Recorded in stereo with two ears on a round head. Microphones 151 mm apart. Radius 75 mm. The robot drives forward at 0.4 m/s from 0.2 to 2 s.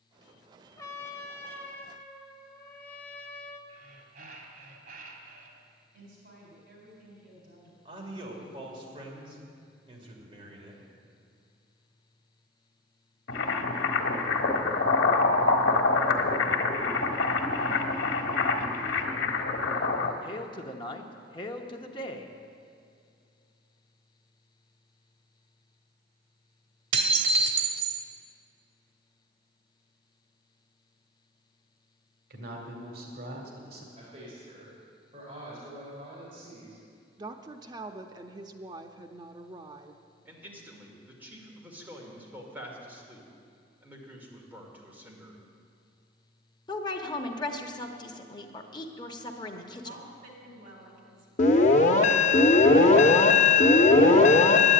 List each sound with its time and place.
0.8 s a trumpet: 20° left (ahead or behind), 0.8 m; by 3.6 s 10° left (ahead or behind), 1.2 m
3.7 s breathing: 55° right (ahead or behind), 2.0 m
5.9 s a woman speaking: 55° right (ahead or behind), 4 m
7.8 s a man speaking: 30° right (ahead or behind), 3 m
13.3 s boiling: 80° left, 1.4 m
20.2 s a man speaking: 30° left (ahead or behind), 1.1 m
26.9 s dishes clattering: 75° right (ahead or behind), 1.1 m
32.3 s a man speaking: 60° right (ahead or behind), 1.8 m
34.0 s a man speaking: 35° right (ahead or behind), 3 m
37.2 s a woman speaking: 25° right (ahead or behind), 0.6 m
40.2 s a man speaking: 10° right (ahead or behind), 2.5 m
46.7 s a woman speaking: 25° left (ahead or behind), 1.0 m
49.9 s a woman speaking: 50° right (ahead or behind), 3.5 m
51.4 s an alarm: 45° left (ahead or behind), 0.9 m